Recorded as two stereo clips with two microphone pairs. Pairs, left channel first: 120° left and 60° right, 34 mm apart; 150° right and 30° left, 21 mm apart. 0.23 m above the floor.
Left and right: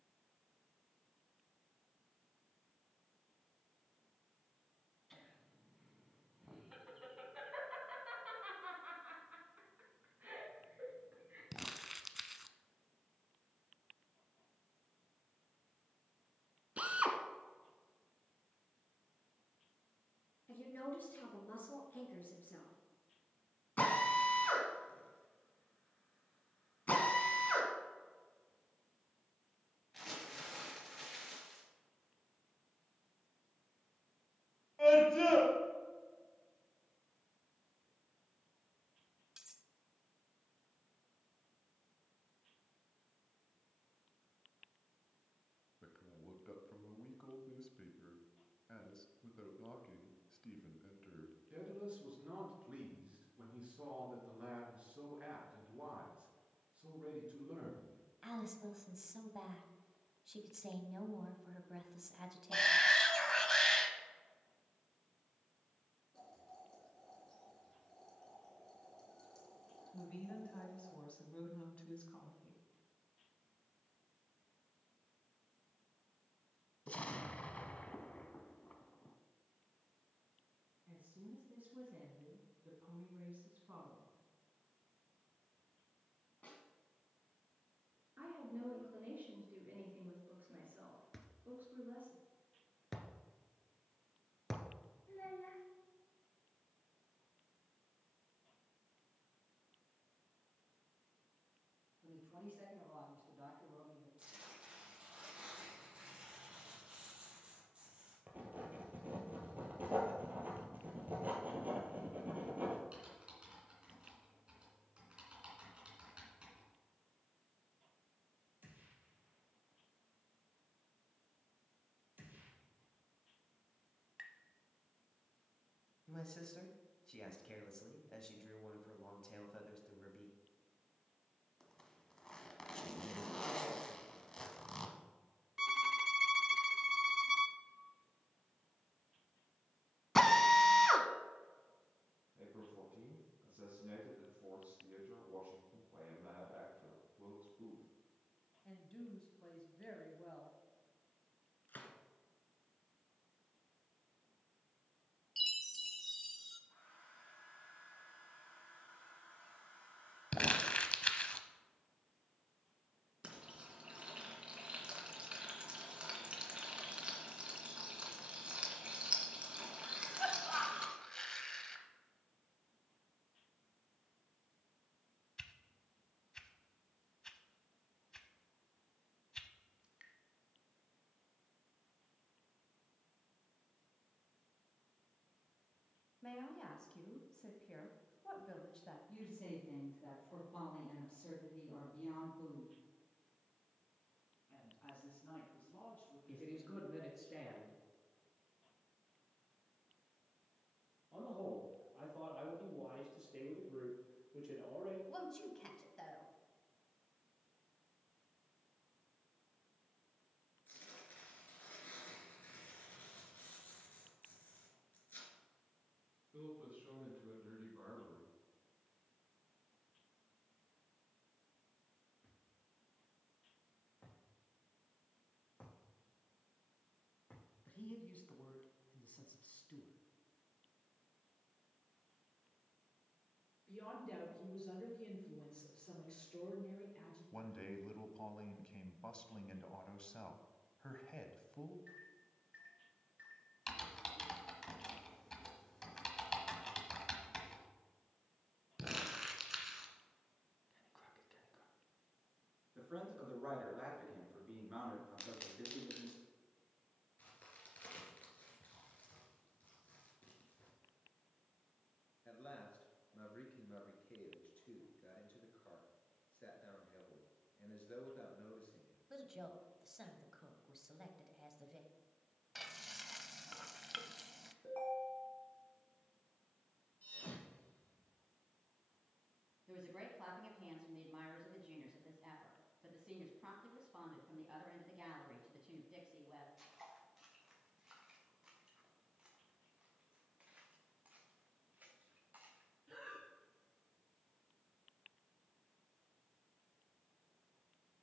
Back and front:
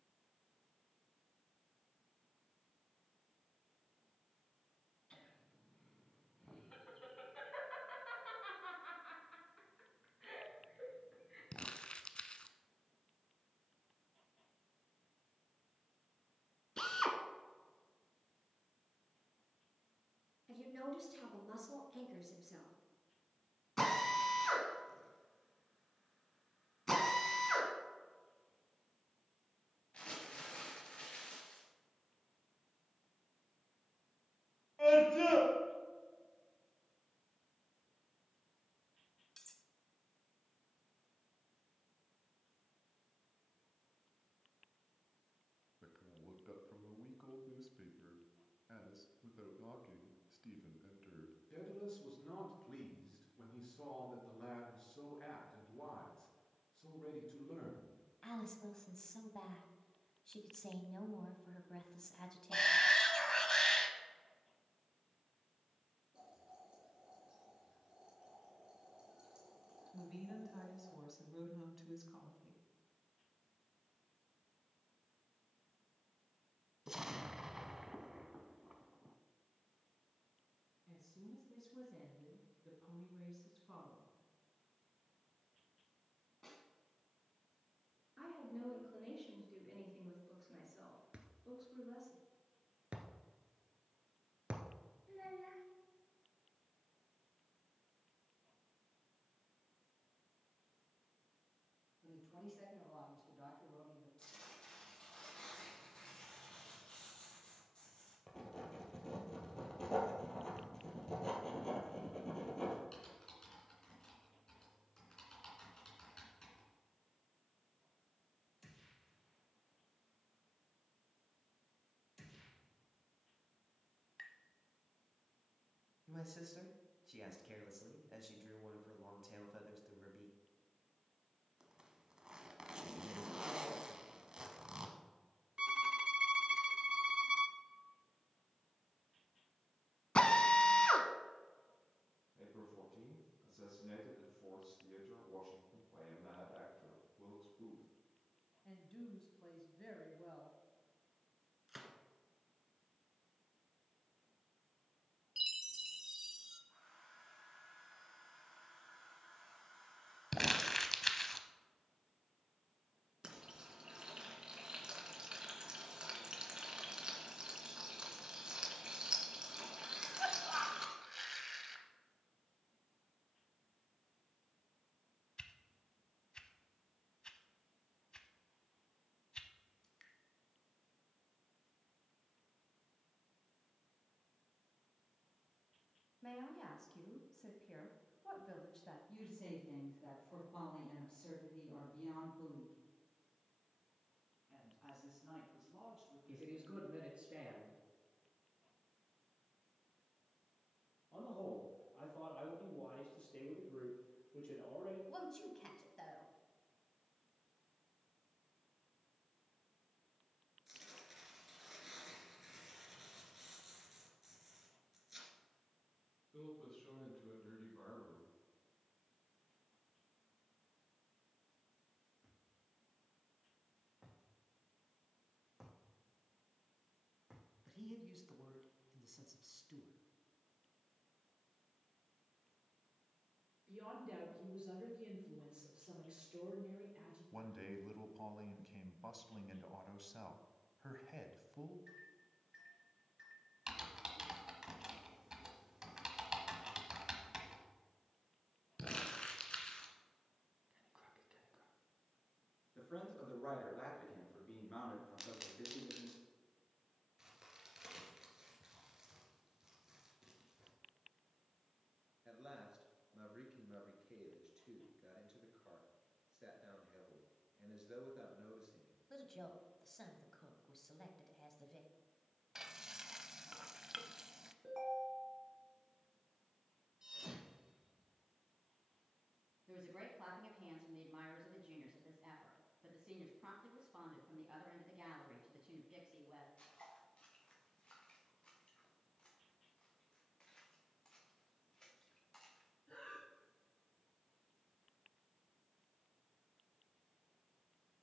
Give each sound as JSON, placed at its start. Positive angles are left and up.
{"t": 5.1, "sound": "laughter", "azimuth_deg": -165, "distance_m": 2.5}
{"t": 11.5, "sound": "crumpling", "azimuth_deg": -145, "distance_m": 0.6}
{"t": 16.8, "sound": "a drill", "azimuth_deg": -100, "distance_m": 1.1}
{"t": 20.5, "sound": "a woman speaking", "azimuth_deg": 115, "distance_m": 3.0}
{"t": 23.8, "sound": "a drill", "azimuth_deg": 135, "distance_m": 2.0}
{"t": 29.9, "sound": "crumpling", "azimuth_deg": -155, "distance_m": 4.5}
{"t": 34.8, "sound": "a scream", "azimuth_deg": 180, "distance_m": 1.4}
{"t": 39.4, "sound": "cutlery clinking", "azimuth_deg": -115, "distance_m": 0.6}
{"t": 45.8, "sound": "a man speaking", "azimuth_deg": 90, "distance_m": 1.1}
{"t": 51.5, "sound": "a man speaking", "azimuth_deg": -110, "distance_m": 4.0}
{"t": 58.2, "sound": "a woman speaking", "azimuth_deg": -130, "distance_m": 1.4}
{"t": 62.5, "sound": "a shout", "azimuth_deg": 180, "distance_m": 1.3}
{"t": 66.1, "sound": "boiling", "azimuth_deg": 55, "distance_m": 3.5}
{"t": 69.9, "sound": "a woman speaking", "azimuth_deg": 100, "distance_m": 2.0}
{"t": 76.9, "sound": "an explosion", "azimuth_deg": 90, "distance_m": 0.7}
{"t": 80.9, "sound": "a woman speaking", "azimuth_deg": -70, "distance_m": 1.7}
{"t": 86.4, "sound": "a snare drum", "azimuth_deg": 145, "distance_m": 2.5}
{"t": 88.2, "sound": "a woman speaking", "azimuth_deg": -60, "distance_m": 4.5}
{"t": 91.1, "sound": "a thud", "azimuth_deg": 35, "distance_m": 1.4}
{"t": 95.1, "sound": "a child speaking", "azimuth_deg": 125, "distance_m": 2.5}
{"t": 102.0, "sound": "a man speaking", "azimuth_deg": -55, "distance_m": 3.5}
{"t": 104.2, "sound": "tearing paper", "azimuth_deg": -115, "distance_m": 4.5}
{"t": 108.3, "sound": "writing", "azimuth_deg": -90, "distance_m": 2.0}
{"t": 112.9, "sound": "typing on a keyboard", "azimuth_deg": -110, "distance_m": 3.0}
{"t": 118.6, "sound": "a gunshot", "azimuth_deg": -70, "distance_m": 4.0}
{"t": 124.2, "sound": "tapping", "azimuth_deg": -115, "distance_m": 1.0}
{"t": 126.1, "sound": "a man speaking", "azimuth_deg": 80, "distance_m": 1.4}
{"t": 131.6, "sound": "a zipper", "azimuth_deg": 55, "distance_m": 1.2}
{"t": 135.6, "sound": "a violin", "azimuth_deg": 10, "distance_m": 0.6}
{"t": 140.2, "sound": "a drill", "azimuth_deg": -165, "distance_m": 0.8}
{"t": 142.3, "sound": "a man speaking", "azimuth_deg": -75, "distance_m": 3.0}
{"t": 148.7, "sound": "a woman speaking", "azimuth_deg": 160, "distance_m": 1.2}
{"t": 151.7, "sound": "a gunshot", "azimuth_deg": 110, "distance_m": 1.2}
{"t": 155.4, "sound": "a chime", "azimuth_deg": 40, "distance_m": 1.2}
{"t": 156.7, "sound": "a hair dryer", "azimuth_deg": 150, "distance_m": 4.5}
{"t": 160.3, "sound": "crumpling", "azimuth_deg": 135, "distance_m": 0.8}
{"t": 163.2, "sound": "frying", "azimuth_deg": -10, "distance_m": 2.0}
{"t": 169.8, "sound": "a cough", "azimuth_deg": 95, "distance_m": 1.1}
{"t": 175.4, "sound": "a whoosh", "azimuth_deg": -175, "distance_m": 0.7}
{"t": 179.8, "sound": "dripping", "azimuth_deg": -105, "distance_m": 1.2}
{"t": 186.2, "sound": "a woman speaking", "azimuth_deg": 160, "distance_m": 1.1}
{"t": 189.1, "sound": "a woman speaking", "azimuth_deg": 175, "distance_m": 4.0}
{"t": 194.5, "sound": "a woman speaking", "azimuth_deg": 105, "distance_m": 3.0}
{"t": 196.3, "sound": "a man speaking", "azimuth_deg": 30, "distance_m": 2.5}
{"t": 201.1, "sound": "a man speaking", "azimuth_deg": -130, "distance_m": 4.5}
{"t": 205.1, "sound": "a woman speaking", "azimuth_deg": 175, "distance_m": 1.7}
{"t": 210.7, "sound": "tearing paper", "azimuth_deg": 105, "distance_m": 2.5}
{"t": 216.3, "sound": "a man speaking", "azimuth_deg": -85, "distance_m": 3.0}
{"t": 222.2, "sound": "a thud", "azimuth_deg": 90, "distance_m": 3.5}
{"t": 227.7, "sound": "a man speaking", "azimuth_deg": 105, "distance_m": 1.6}
{"t": 233.7, "sound": "a woman speaking", "azimuth_deg": 55, "distance_m": 4.0}
{"t": 237.3, "sound": "a man speaking", "azimuth_deg": 100, "distance_m": 1.1}
{"t": 241.9, "sound": "a microwave", "azimuth_deg": -20, "distance_m": 3.0}
{"t": 243.7, "sound": "typing on a keyboard", "azimuth_deg": 60, "distance_m": 1.4}
{"t": 248.8, "sound": "crumpling", "azimuth_deg": -140, "distance_m": 1.8}
{"t": 250.7, "sound": "whispering", "azimuth_deg": 35, "distance_m": 1.7}
{"t": 252.8, "sound": "a man speaking", "azimuth_deg": -120, "distance_m": 4.0}
{"t": 255.2, "sound": "a pop", "azimuth_deg": 95, "distance_m": 1.7}
{"t": 257.2, "sound": "a crack", "azimuth_deg": 90, "distance_m": 2.0}
{"t": 262.2, "sound": "a man speaking", "azimuth_deg": 80, "distance_m": 3.0}
{"t": 269.1, "sound": "a woman speaking", "azimuth_deg": -105, "distance_m": 1.2}
{"t": 272.6, "sound": "frying", "azimuth_deg": 20, "distance_m": 0.6}
{"t": 274.6, "sound": "a ringtone", "azimuth_deg": 95, "distance_m": 2.0}
{"t": 277.0, "sound": "a thud", "azimuth_deg": 85, "distance_m": 1.4}
{"t": 279.7, "sound": "a woman speaking", "azimuth_deg": -5, "distance_m": 1.5}
{"t": 286.6, "sound": "footsteps", "azimuth_deg": -140, "distance_m": 3.5}
{"t": 292.9, "sound": "breathing", "azimuth_deg": -130, "distance_m": 3.5}